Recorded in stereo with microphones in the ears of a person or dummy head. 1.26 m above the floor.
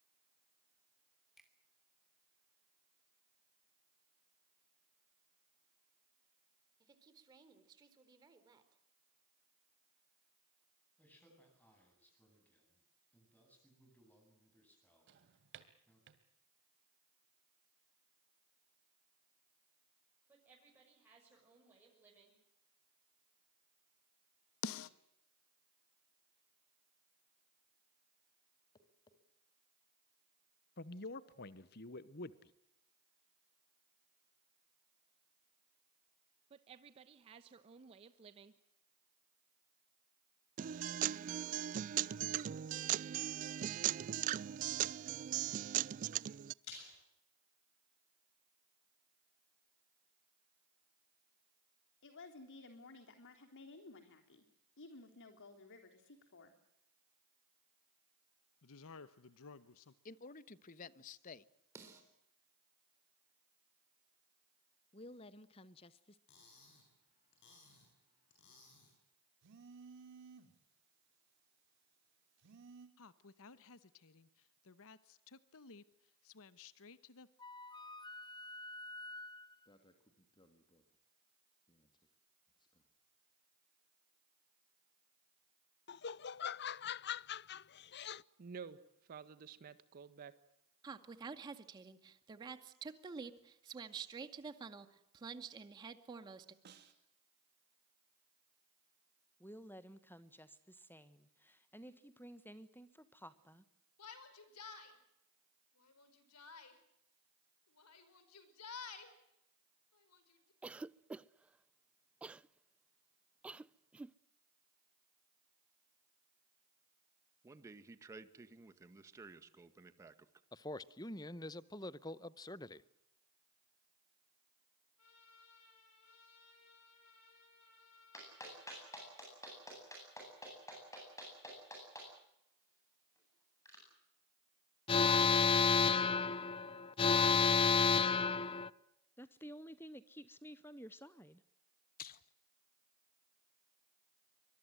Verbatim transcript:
If it keeps raining, the streets will be very wet. I shut my eyes for him again, and thus we moved along another spell. No. But everybody has her own way of living. From your point of view, it would be. But everybody has her own way of living. It was indeed a morning that might have made anyone happy, even with no Golden River to seek for. The desire for the drug was something. In order to prevent mistake, we'll let him come just this. Hop, without hesitating, the rats took the leap, swam straight to the. That I couldn't tell you, but he answered with a spell. No, Father De Smet called back. Hop, without hesitating, the rats took the leap, swam straight to the funnel, plunged in head foremost. We'll let him come just the same. And if he brings anything for Papa... Why won't you die? Why won't you die? Why won't you die? Why won't you die? One day he tried taking with him the stereoscope and a pack of... A forced union is a political absurdity. That's the only thing that keeps me from your side.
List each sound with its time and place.
1.4 s a finger snap: centre (ahead or behind), 2.5 m
6.8 s a woman speaking: 25° right (ahead or behind), 4 m
11.0 s a man speaking: 5° left (ahead or behind), 8.5 m
15.1 s a drawer: 65° right (ahead or behind), 2 m
20.3 s a woman speaking: 15° right (ahead or behind), 6.5 m
24.6 s a snare drum: 65° left (ahead or behind), 0.9 m
28.8 s tapping: 20° left (ahead or behind), 1.9 m
30.8 s a man speaking: 50° left (ahead or behind), 1.0 m
36.5 s a woman speaking: 35° right (ahead or behind), 1.1 m
40.6 s a guitar: 40° right (ahead or behind), 0.6 m
46.6 s a splash: 70° left (ahead or behind), 6.5 m
52.0 s a woman speaking: 65° left (ahead or behind), 3.5 m
58.6 s a man speaking: 70° left (ahead or behind), 1.0 m
60.0 s a man speaking: 40° left (ahead or behind), 1.1 m
61.8 s a snare drum: 20° right (ahead or behind), 4 m
64.9 s a woman speaking: 25° left (ahead or behind), 0.9 m
66.3 s cutlery clinking: 55° left (ahead or behind), 8 m
69.4 s a phone buzzing: 65° right (ahead or behind), 2.5 m
73.0 s a woman speaking: 65° left (ahead or behind), 1.1 m
77.4 s a flute: 20° left (ahead or behind), 0.9 m
79.7 s a man speaking: 25° left (ahead or behind), 2.5 m
85.9 s laughter: 50° left (ahead or behind), 0.5 m
88.4 s a woman speaking: 55° right (ahead or behind), 1.4 m
90.8 s a woman speaking: 25° right (ahead or behind), 2 m
96.7 s a snare drum: 55° right (ahead or behind), 2.5 m
99.4 s a woman speaking: 10° left (ahead or behind), 1.5 m
104.0 s a shout: 80° left, 5 m
110.6 s a cough: 10° right (ahead or behind), 0.5 m
117.4 s a man speaking: 20° right (ahead or behind), 1.7 m
120.5 s a man speaking: 15° left (ahead or behind), 0.8 m
125.0 s a trumpet: 85° left, 9 m
128.1 s a clap: 15° left (ahead or behind), 9 m
134.9 s an alarm: 25° left (ahead or behind), 0.7 m
139.2 s a woman speaking: 10° left (ahead or behind), 0.6 m
142.0 s a splash: 45° left (ahead or behind), 0.5 m